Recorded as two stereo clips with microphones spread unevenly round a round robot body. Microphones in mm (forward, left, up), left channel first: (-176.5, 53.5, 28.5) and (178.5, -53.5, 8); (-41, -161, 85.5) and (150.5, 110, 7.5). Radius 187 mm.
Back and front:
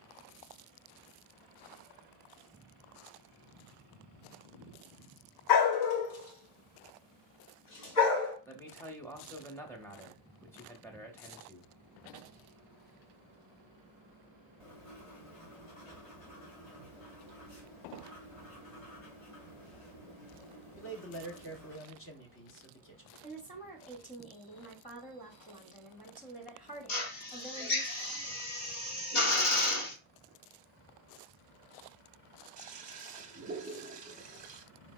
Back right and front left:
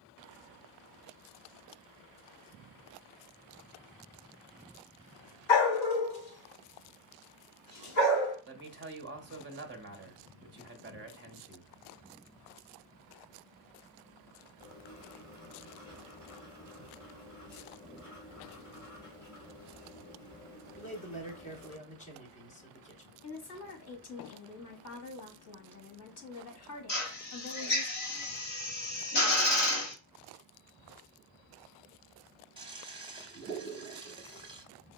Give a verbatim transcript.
Let me tell you also of another matter, which you had better attend to. He laid the letter carefully on the chimney piece of the kitchen. In the summer of eighteen eighty, my father left London and went to live at Harding, a village.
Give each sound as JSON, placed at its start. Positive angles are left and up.
{"t": 5.5, "sound": "a dog barking", "azimuth_deg": -155, "distance_m": 0.6}
{"t": 8.5, "sound": "a man speaking", "azimuth_deg": 80, "distance_m": 0.9}
{"t": 14.6, "sound": "writing", "azimuth_deg": 170, "distance_m": 2.0}
{"t": 20.8, "sound": "a man speaking", "azimuth_deg": 160, "distance_m": 0.9}
{"t": 23.2, "sound": "a woman speaking", "azimuth_deg": -140, "distance_m": 1.3}
{"t": 26.9, "sound": "a drill", "azimuth_deg": -165, "distance_m": 1.5}
{"t": 32.6, "sound": "a toilet flushing", "azimuth_deg": 25, "distance_m": 0.9}